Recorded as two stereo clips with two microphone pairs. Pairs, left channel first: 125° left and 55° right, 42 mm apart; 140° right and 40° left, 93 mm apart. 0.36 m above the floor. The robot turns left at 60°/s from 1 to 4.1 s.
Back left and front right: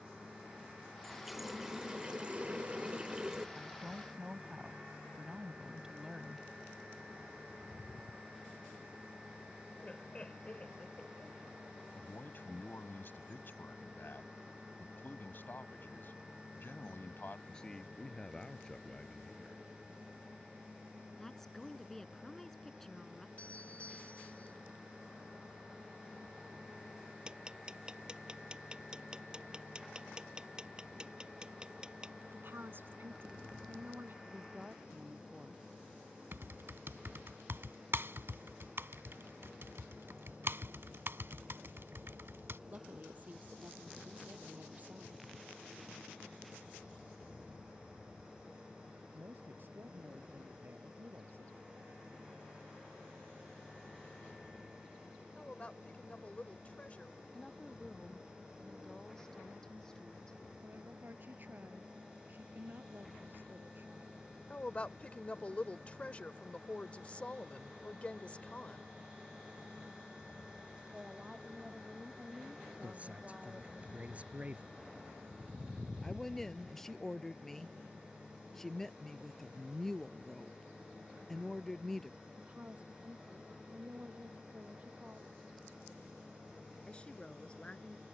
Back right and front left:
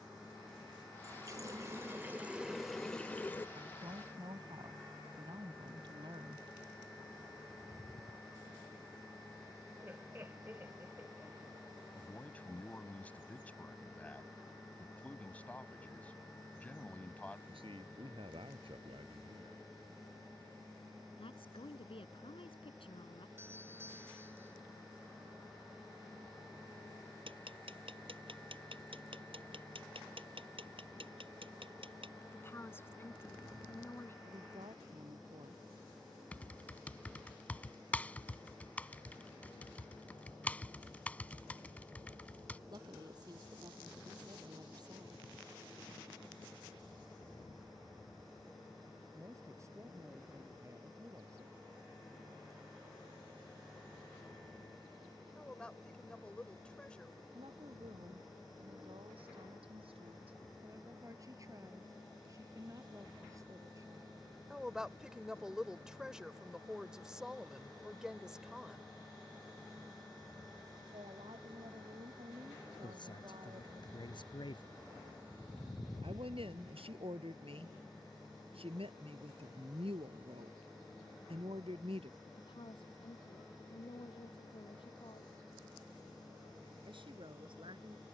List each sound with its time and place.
1.0 s a running tap: 45° left; by 3.5 s 100° right
3.6 s a woman speaking: 55° left; by 6.5 s 20° left
9.8 s laughter: 85° left
11.9 s a man speaking: 150° left
17.5 s a man speaking: 60° left
21.2 s a woman speaking: 150° right
23.4 s a doorbell: 95° left
27.3 s ticking: 15° left
32.2 s a woman speaking: 75° right
34.2 s a woman speaking: 30° left
36.3 s typing on a keyboard: 65° right
42.7 s a woman speaking: 5° right
49.1 s a man speaking: 15° right
55.4 s a woman speaking: 150° left
57.3 s a woman speaking: 55° left
60.6 s a woman speaking: 15° right
64.5 s a woman speaking: 120° left
70.8 s a woman speaking: 25° left
72.8 s a man speaking: 105° right
76.0 s a woman speaking: 45° left
82.2 s a woman speaking: 110° right
86.9 s a woman speaking: 65° left